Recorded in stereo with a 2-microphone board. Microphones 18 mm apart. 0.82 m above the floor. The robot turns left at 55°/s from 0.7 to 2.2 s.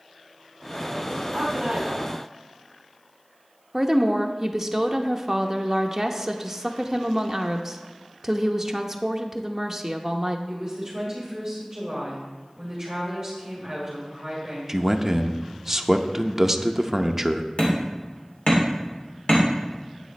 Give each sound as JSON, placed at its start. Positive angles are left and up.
{"t": 1.3, "sound": "a man speaking", "azimuth_deg": -110, "distance_m": 2.0}
{"t": 3.7, "sound": "a woman speaking", "side_deg": -15, "distance_m": 0.6}
{"t": 10.5, "sound": "a woman speaking", "side_deg": -10, "distance_m": 2.5}
{"t": 14.7, "sound": "a man speaking", "side_deg": -15, "distance_m": 0.5}
{"t": 17.6, "sound": "hammering", "side_deg": 75, "distance_m": 2.5}